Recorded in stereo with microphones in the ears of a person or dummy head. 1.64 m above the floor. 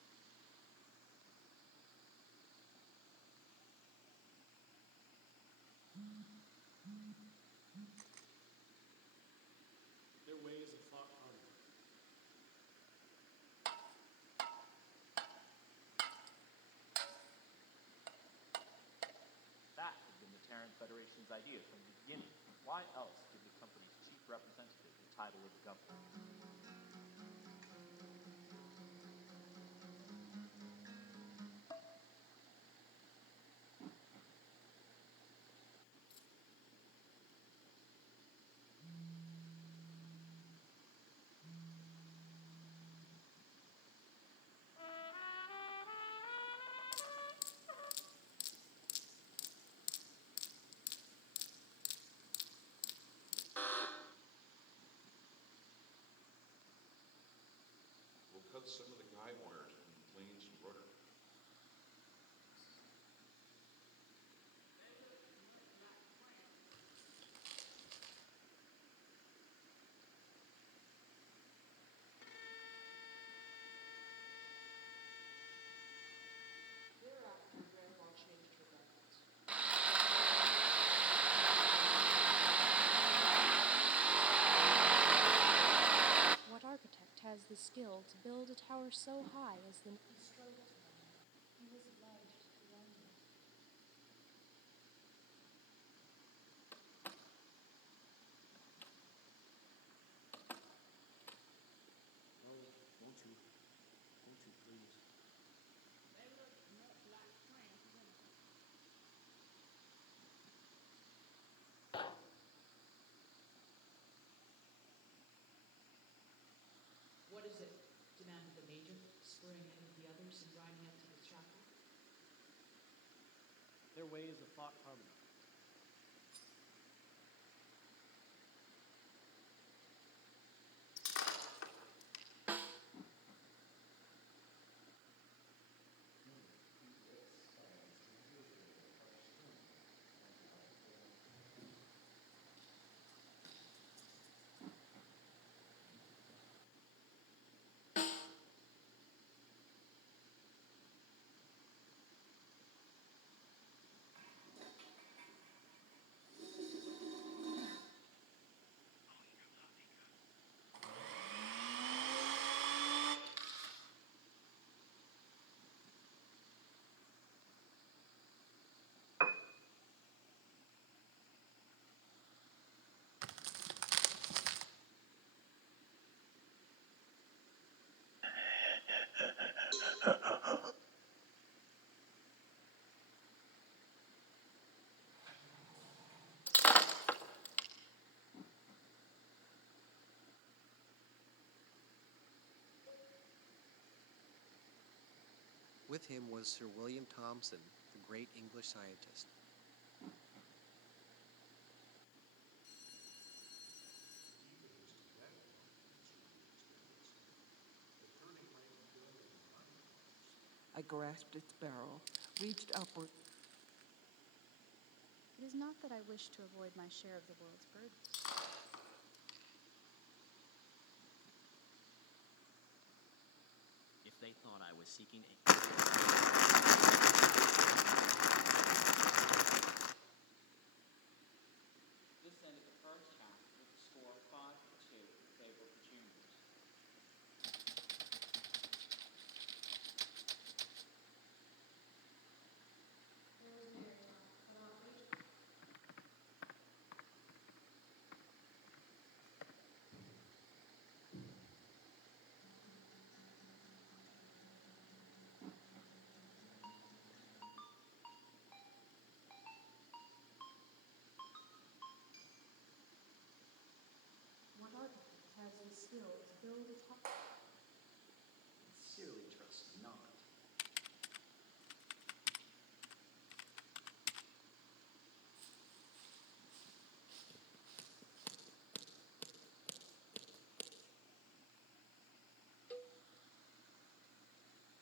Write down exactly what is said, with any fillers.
Their ways of thought harmony. That had been the Terran Federation's idea from the beginning. Why else give the company's chief representative the title of the governor? Cut some of the guide wires from the plane's rudder. Thereafter, Grandma changed her records. What architect has the skill to build a tower so high as the... He struggled to run. He was obliged to run it. Oh, won't you? Won't you please? They look much like friends, don't they? What is it? Demanded the major, spurring ahead of the others and riding up to the chapel. Their ways of thought harmony. With him was Sir William Thomson, the great English scientist. I grasped its barrel, reached upward. It is not that I wish to avoid my share of the world's burdens. If they thought I was seeking a... This ended the first half with a score of five to two in favor of the juniors. What architect has the skill to build a tower? Sincerely trust not.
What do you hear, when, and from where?
5.9 s a phone buzzing: 35° right (ahead or behind), 6 m
8.0 s a camera shutter: 70° right (ahead or behind), 4 m
10.3 s a man speaking: 80° right, 5.5 m
13.7 s tapping: 55° right (ahead or behind), 1.6 m
19.8 s a man speaking: 20° left (ahead or behind), 2 m
25.9 s a guitar: 20° right (ahead or behind), 1.7 m
31.7 s dishes clattering: 20° left (ahead or behind), 2.5 m
36.1 s a dropped coin: 30° left (ahead or behind), 3 m
38.8 s a phone buzzing: 20° left (ahead or behind), 9.5 m
44.8 s a trumpet: 30° left (ahead or behind), 1.3 m
46.9 s dripping: 55° left (ahead or behind), 1.4 m
53.6 s a buzzer: 10° left (ahead or behind), 0.6 m
58.3 s a man speaking: 5° right (ahead or behind), 6 m
62.5 s whispering: 65° left (ahead or behind), 3 m
64.7 s a woman speaking: 65° left (ahead or behind), 8 m
66.7 s tearing paper: 50° right (ahead or behind), 6 m
72.2 s a violin: 60° left (ahead or behind), 1.3 m
77.0 s a woman speaking: 30° right (ahead or behind), 7 m
79.5 s sawing: 10° right (ahead or behind), 0.5 m
86.5 s a woman speaking: 30° right (ahead or behind), 0.6 m
90.1 s a woman speaking: 5° right (ahead or behind), 9.5 m
96.7 s a door slam: 10° left (ahead or behind), 2 m
102.4 s a man speaking: 70° left (ahead or behind), 2.5 m
106.1 s a woman speaking: 50° right (ahead or behind), 3 m
111.9 s knocking: 25° left (ahead or behind), 0.5 m
117.3 s a woman speaking: 5° right (ahead or behind), 5.5 m
124.0 s a man speaking: 10° left (ahead or behind), 1.7 m
126.3 s cutlery clinking: 25° right (ahead or behind), 3 m
131.0 s breaking glass: 70° left (ahead or behind), 3 m
132.5 s a snare drum: 10° right (ahead or behind), 1.3 m
136.2 s a man speaking: 45° left (ahead or behind), 9.5 m
141.2 s running footsteps: 10° right (ahead or behind), 7 m; by 146.7 s 15° right (ahead or behind), 4 m
148.0 s a snare drum: 40° left (ahead or behind), 1.8 m
154.2 s dishes clattering: 35° right (ahead or behind), 2.5 m
159.1 s whispering: 55° left (ahead or behind), 0.9 m
160.7 s a blender: 60° right (ahead or behind), 3 m
163.3 s a camera shutter: 20° right (ahead or behind), 6.5 m
169.2 s a piano: 25° right (ahead or behind), 0.8 m
173.2 s tearing paper: 70° right (ahead or behind), 1.3 m
178.2 s laughter: 15° right (ahead or behind), 0.6 m
179.7 s a cowbell: 30° right (ahead or behind), 4 m
184.9 s a sliding door: 20° right (ahead or behind), 7 m
186.5 s breaking glass: 10° left (ahead or behind), 1.7 m
192.9 s a cowbell: 40° left (ahead or behind), 10 m
195.9 s a man speaking: 80° right, 0.6 m
202.6 s a bell: 70° left (ahead or behind), 3 m
204.4 s a man speaking: 70° right (ahead or behind), 6 m
210.7 s a woman speaking: 30° right (ahead or behind), 0.8 m
212.1 s crushing: 55° right (ahead or behind), 2.5 m
215.4 s a woman speaking: 70° right (ahead or behind), 0.6 m
218.0 s breaking glass: 70° left (ahead or behind), 4.5 m
224.0 s a man speaking: 70° left (ahead or behind), 0.8 m
225.5 s crumpling: 75° left (ahead or behind), 0.8 m
232.2 s a woman speaking: 30° left (ahead or behind), 4 m
237.4 s typing on a keyboard: 20° right (ahead or behind), 0.7 m
243.4 s a woman speaking: 65° left (ahead or behind), 8 m
245.1 s typing on a keyboard: 65° left (ahead or behind), 1.0 m
249.9 s a thud: 45° left (ahead or behind), 6.5 m
252.4 s a guitar: 70° left (ahead or behind), 9 m
256.6 s a ringtone: 10° left (ahead or behind), 4.5 m
262.1 s a clink: 30° left (ahead or behind), 4.5 m
264.6 s a woman speaking: 85° right, 4 m
267.1 s a clap: 45° right (ahead or behind), 2.5 m
268.6 s a man speaking: 10° right (ahead or behind), 5.5 m
270.6 s typing on a keyboard: 65° left (ahead or behind), 0.6 m
275.4 s footsteps: 45° right (ahead or behind), 5.5 m; by 278.3 s 50° right (ahead or behind), 7 m
277.3 s scissors: 10° left (ahead or behind), 2 m
282.7 s a cowbell: 10° left (ahead or behind), 0.6 m